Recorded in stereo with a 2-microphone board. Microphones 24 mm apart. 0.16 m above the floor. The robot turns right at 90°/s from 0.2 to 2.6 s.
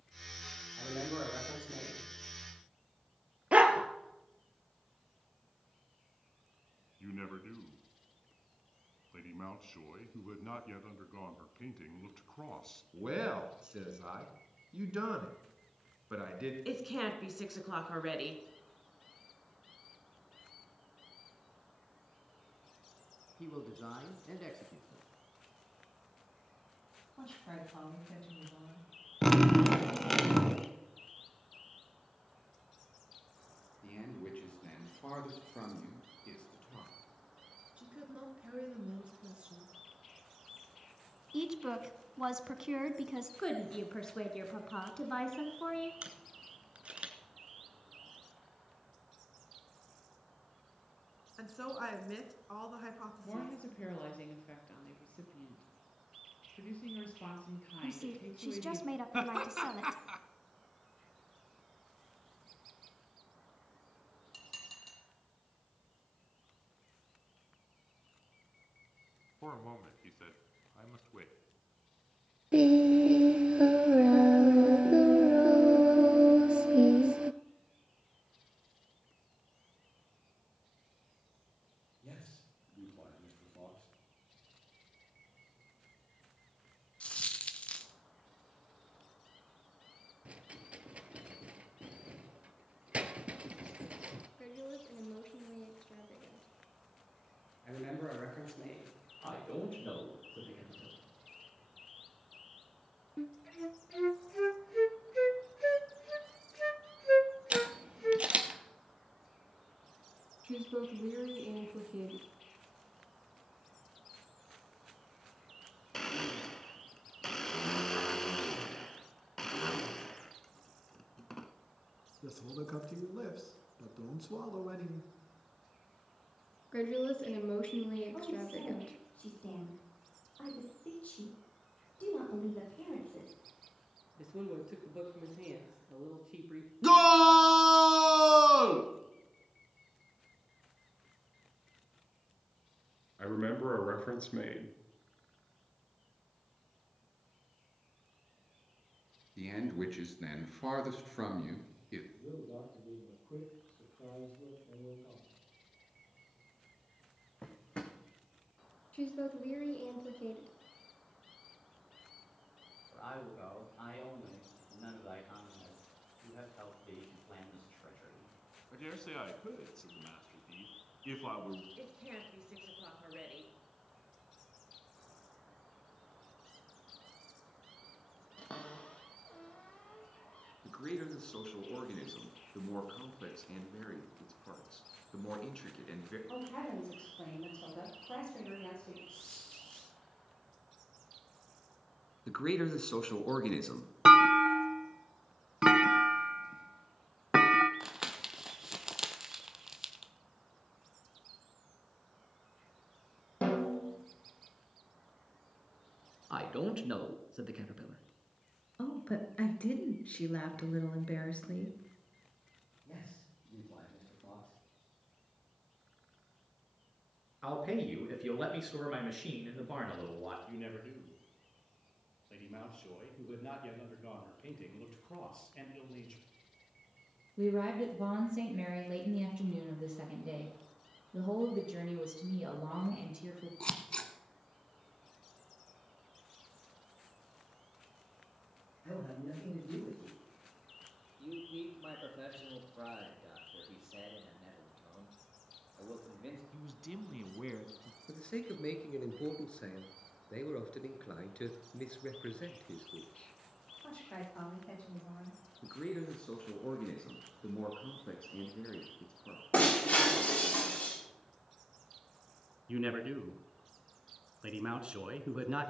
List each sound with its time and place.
0.8 s a man speaking: 115° right, 6.5 m; by 2.1 s 5° left, 6.5 m
3.5 s a dog barking: 65° right (ahead or behind), 1.6 m
7.0 s a man speaking: 15° left (ahead or behind), 1.3 m
12.9 s a man speaking: 40° right (ahead or behind), 2 m
16.6 s a woman speaking: 10° right (ahead or behind), 2 m
23.4 s a man speaking: 25° left (ahead or behind), 1.4 m
27.2 s a woman speaking: 25° left (ahead or behind), 6.5 m
29.2 s dripping: 10° left (ahead or behind), 1.2 m
33.8 s a man speaking: 55° left (ahead or behind), 4 m
37.8 s a woman speaking: 50° right (ahead or behind), 2.5 m
41.3 s a woman speaking: 25° right (ahead or behind), 1.2 m
43.4 s a woman speaking: 25° left (ahead or behind), 1.5 m
46.0 s a camera shutter: 55° right (ahead or behind), 1.7 m
51.4 s a woman speaking: 5° right (ahead or behind), 1.8 m
53.2 s a woman speaking: 65° left (ahead or behind), 2.5 m
57.8 s a woman speaking: 20° right (ahead or behind), 1.2 m
59.1 s laughter: 30° right (ahead or behind), 1.1 m
64.3 s dishes clattering: 10° left (ahead or behind), 4 m
69.4 s a man speaking: 25° left (ahead or behind), 1.2 m
72.5 s singing: 45° right (ahead or behind), 0.6 m
82.0 s a man speaking: 45° left (ahead or behind), 4.5 m
87.0 s a dropped coin: 60° left (ahead or behind), 1.1 m
90.2 s a rattle: 65° right (ahead or behind), 0.8 m
94.4 s a woman speaking: 30° left (ahead or behind), 2.5 m
97.6 s a man speaking: 20° left (ahead or behind), 3.5 m
99.2 s a man speaking: 50° left (ahead or behind), 7.5 m
103.2 s a flute: 10° left (ahead or behind), 0.7 m
107.5 s a camera shutter: 60° right (ahead or behind), 1.5 m
110.4 s a woman speaking: 45° right (ahead or behind), 1.7 m
115.9 s a blender: 15° left (ahead or behind), 0.9 m
122.2 s a man speaking: centre (ahead or behind), 1.8 m
126.7 s a woman speaking: 45° left (ahead or behind), 2.5 m
128.1 s a woman speaking: 80° left, 6.5 m
134.2 s a man speaking: 35° right (ahead or behind), 3 m
136.8 s a shout: 20° right (ahead or behind), 1.9 m
143.2 s a man speaking: 50° left (ahead or behind), 2 m
149.4 s a man speaking: 5° left (ahead or behind), 2.5 m
152.1 s a man speaking: 80° left, 8 m
157.4 s a drawer: 50° left (ahead or behind), 2.5 m
158.9 s a woman speaking: 65° left (ahead or behind), 3 m
162.9 s a man speaking: 80° left, 9 m
168.7 s a man speaking: 25° left (ahead or behind), 1.7 m
171.8 s a woman speaking: 35° right (ahead or behind), 3 m
178.4 s a cupboard door: 60° left (ahead or behind), 2.5 m
180.6 s a man speaking: 30° left (ahead or behind), 2 m
186.3 s a woman speaking: 45° left (ahead or behind), 7 m
189.1 s a dropped coin: 35° left (ahead or behind), 7.5 m
192.3 s a man speaking: 30° left (ahead or behind), 1.3 m
194.1 s a clunk: 35° right (ahead or behind), 0.7 m
197.8 s crumpling: 15° right (ahead or behind), 1.0 m
203.4 s a snare drum: 80° left, 6 m
206.3 s a man speaking: 35° right (ahead or behind), 1.8 m
208.8 s a woman speaking: 60° left (ahead or behind), 2.5 m
212.8 s a man speaking: 70° left (ahead or behind), 6.5 m
217.4 s a man speaking: 10° right (ahead or behind), 3 m
220.5 s a man speaking: 35° left (ahead or behind), 4 m
227.4 s a woman speaking: 35° right (ahead or behind), 3 m
233.6 s scissors: 40° left (ahead or behind), 1.4 m
238.8 s a man speaking: 80° left, 9 m
241.2 s a man speaking: 15° right (ahead or behind), 4.5 m
246.5 s a man speaking: 5° right (ahead or behind), 1.1 m
248.1 s a man speaking: 50° left (ahead or behind), 1.9 m
253.8 s a woman speaking: 55° left (ahead or behind), 7.5 m
255.6 s a man speaking: 40° left (ahead or behind), 1.6 m
259.5 s breaking glass: 75° left (ahead or behind), 7.5 m
262.7 s a man speaking: 45° right (ahead or behind), 1.4 m